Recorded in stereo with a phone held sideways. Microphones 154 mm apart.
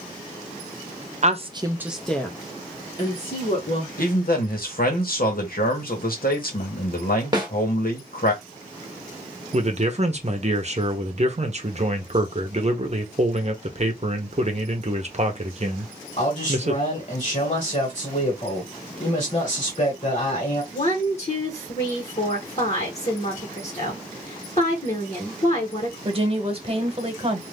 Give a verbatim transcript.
asked him to stand and see what will happen. Even then his friends saw the germs of the statesman in the lank, homely, cracked. With a difference, my dear sir, with a difference, rejoined Perker, deliberately folding up the paper and putting it into his pocket again. I'll just Missus run and show myself to Leopold. You must not suspect that I am... One, two, three, four, five, said Monte Cristo. Five million. Why, what a... Virginia was painfully conscious.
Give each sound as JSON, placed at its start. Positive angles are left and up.
{"t": 1.2, "sound": "a woman speaking", "side_deg": -50, "distance_m": 0.6}
{"t": 4.0, "sound": "a man speaking", "side_deg": 70, "distance_m": 1.3}
{"t": 7.3, "sound": "a snare drum", "side_deg": -25, "distance_m": 1.1}
{"t": 9.5, "sound": "a man speaking", "side_deg": -45, "distance_m": 0.8}
{"t": 16.2, "sound": "a man speaking", "side_deg": 40, "distance_m": 1.6}
{"t": 20.7, "sound": "a woman speaking", "side_deg": 45, "distance_m": 1.4}
{"t": 26.1, "sound": "a woman speaking", "side_deg": -40, "distance_m": 1.0}